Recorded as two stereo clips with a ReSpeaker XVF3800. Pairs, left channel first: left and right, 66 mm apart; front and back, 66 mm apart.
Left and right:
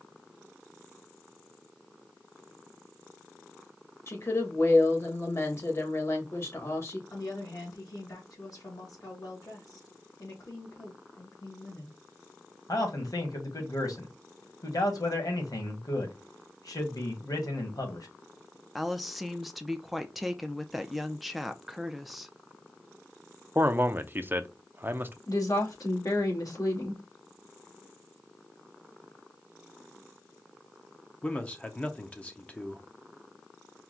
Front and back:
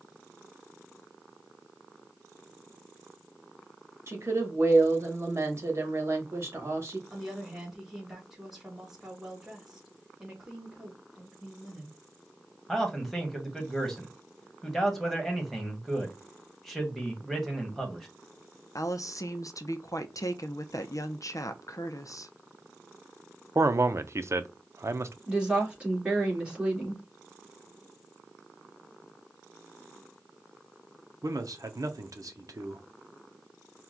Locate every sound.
4.1 s a woman speaking: 135° left, 1.8 m
7.1 s a woman speaking: 95° left, 2.0 m
12.7 s a man speaking: 85° left, 1.7 m
18.8 s a woman speaking: straight ahead, 0.6 m
23.6 s a man speaking: 140° right, 0.6 m
25.3 s a woman speaking: 110° left, 2 m
31.2 s a man speaking: 160° left, 0.7 m